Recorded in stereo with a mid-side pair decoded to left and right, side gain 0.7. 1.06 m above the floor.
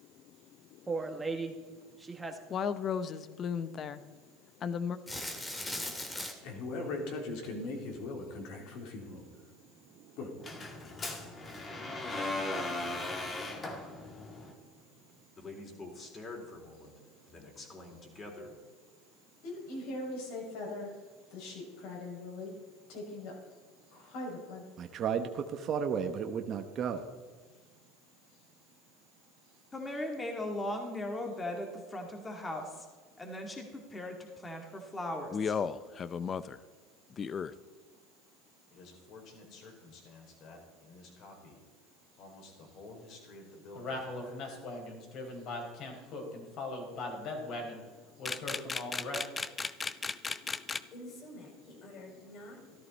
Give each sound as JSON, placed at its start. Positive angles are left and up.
{"t": 0.9, "sound": "a woman speaking", "azimuth_deg": -10, "distance_m": 1.9}
{"t": 2.5, "sound": "a woman speaking", "azimuth_deg": 40, "distance_m": 0.9}
{"t": 5.1, "sound": "crumpling", "azimuth_deg": 10, "distance_m": 2.0}
{"t": 6.4, "sound": "a man speaking", "azimuth_deg": 65, "distance_m": 3.5}
{"t": 10.4, "sound": "a squeak", "azimuth_deg": 30, "distance_m": 2.0}
{"t": 15.4, "sound": "a man speaking", "azimuth_deg": 35, "distance_m": 4.0}
{"t": 19.4, "sound": "a woman speaking", "azimuth_deg": 70, "distance_m": 6.0}
{"t": 24.8, "sound": "a man speaking", "azimuth_deg": -40, "distance_m": 1.0}
{"t": 29.7, "sound": "a woman speaking", "azimuth_deg": 20, "distance_m": 2.0}
{"t": 35.3, "sound": "a man speaking", "azimuth_deg": 30, "distance_m": 0.6}
{"t": 38.7, "sound": "a man speaking", "azimuth_deg": 55, "distance_m": 4.5}
{"t": 43.8, "sound": "a man speaking", "azimuth_deg": 55, "distance_m": 4.5}
{"t": 48.2, "sound": "a camera shutter", "azimuth_deg": 20, "distance_m": 0.5}
{"t": 50.9, "sound": "a woman speaking", "azimuth_deg": 50, "distance_m": 6.0}